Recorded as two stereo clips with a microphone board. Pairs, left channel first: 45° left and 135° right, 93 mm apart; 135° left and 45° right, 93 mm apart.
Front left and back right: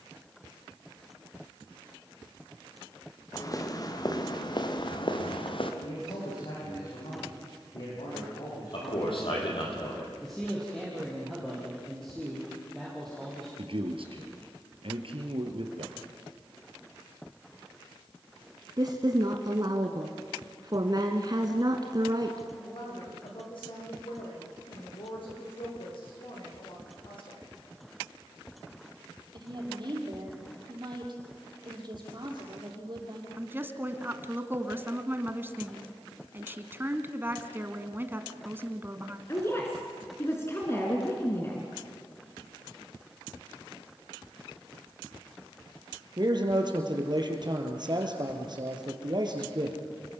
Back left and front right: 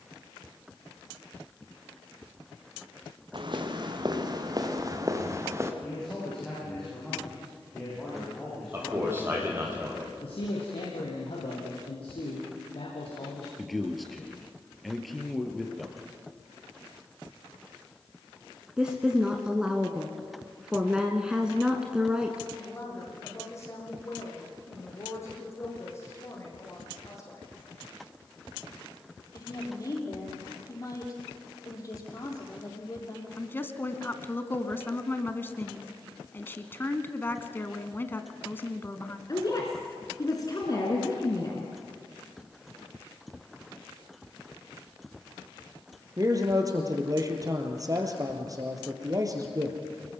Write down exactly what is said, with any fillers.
Of course, I did not know. The scene of scampering and hubbub that ensued baffles all the guilds came, and Keenwood with them. This is not allowable, for man has not the right. I'm just going up to look over some of my mother's things. And she turned to the back stairway and went up, closing the door behind her. Oh yes, he was come there with him, you know. Greers and Oates went to the Glacier Tongue and satisfied themselves that the ice is good.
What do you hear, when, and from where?
3.3 s footsteps: 10° right, 3 m; by 5.7 s 15° left, 3 m
5.8 s a man speaking: 50° left, 8 m
8.7 s a man speaking: 20° left, 6.5 m
10.2 s a man speaking: 130° left, 6 m
13.6 s a man speaking: 135° right, 3 m
18.8 s a woman speaking: 125° right, 1.4 m
22.6 s a woman speaking: 75° left, 9 m
29.3 s a woman speaking: 175° right, 5.5 m
33.4 s a woman speaking: straight behind, 1.4 m
39.3 s a woman speaking: 100° left, 2.5 m
46.2 s a man speaking: 95° right, 3.5 m